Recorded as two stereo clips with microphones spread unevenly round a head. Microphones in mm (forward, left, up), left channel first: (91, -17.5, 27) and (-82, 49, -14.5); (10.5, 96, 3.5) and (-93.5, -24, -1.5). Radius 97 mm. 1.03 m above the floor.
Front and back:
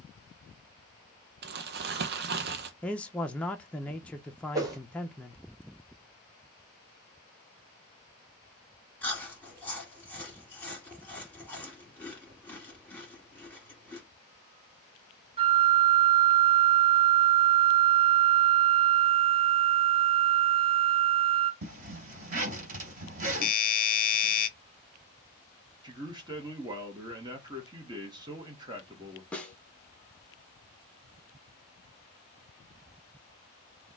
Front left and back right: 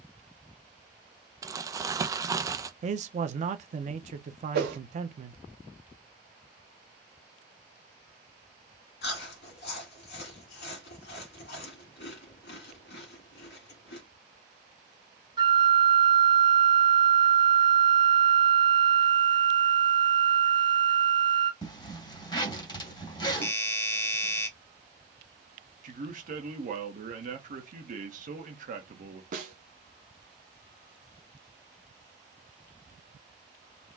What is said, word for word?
His was not the nature to find contentment. She grew steadily wilder, and after a few days so intractable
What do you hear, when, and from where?
1.4 s crumpling: 160° left, 0.7 m
2.8 s a man speaking: 115° right, 0.5 m
4.5 s a whoosh: 135° right, 1.6 m
9.0 s chewing: 60° left, 1.8 m
15.4 s a flute: straight behind, 0.9 m
21.6 s a zipper: 110° left, 2.5 m
23.4 s a doorbell: 20° right, 0.7 m
25.8 s a man speaking: 150° right, 1.3 m
29.3 s a snare drum: 115° right, 0.9 m